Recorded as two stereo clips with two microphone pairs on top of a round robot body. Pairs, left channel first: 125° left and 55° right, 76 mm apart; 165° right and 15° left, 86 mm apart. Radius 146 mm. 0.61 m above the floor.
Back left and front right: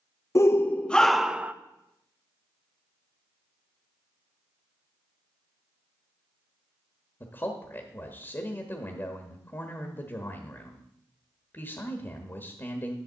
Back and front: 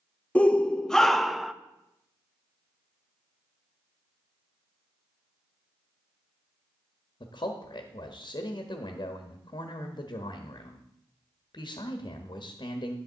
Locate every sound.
0.3 s a shout: 135° left, 0.8 m; by 1.5 s 65° right, 0.7 m
7.2 s a man speaking: 175° right, 1.3 m